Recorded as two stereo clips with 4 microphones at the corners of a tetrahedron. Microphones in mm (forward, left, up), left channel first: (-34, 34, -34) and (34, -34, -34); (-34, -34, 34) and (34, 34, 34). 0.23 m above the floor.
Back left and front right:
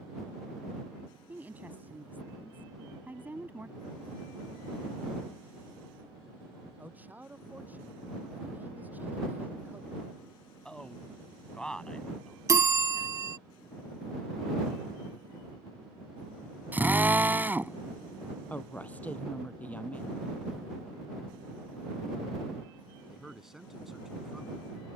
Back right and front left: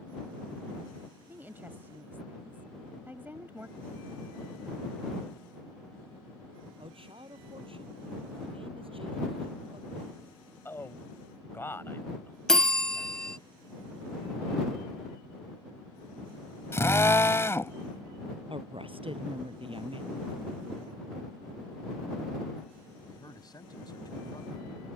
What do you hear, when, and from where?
1.3 s a woman speaking: straight ahead
6.8 s a man speaking: 25° left
10.7 s a man speaking: 155° right
12.5 s a bell: 55° right
16.7 s a drill: 100° right
18.5 s a woman speaking: 60° left
23.1 s a man speaking: 130° right